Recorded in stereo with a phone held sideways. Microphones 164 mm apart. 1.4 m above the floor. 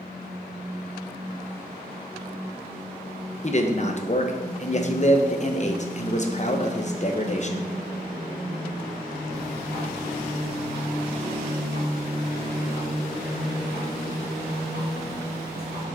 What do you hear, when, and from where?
3.4 s a man speaking: 45° left (ahead or behind), 0.9 m
9.3 s ticking: 75° left (ahead or behind), 2.5 m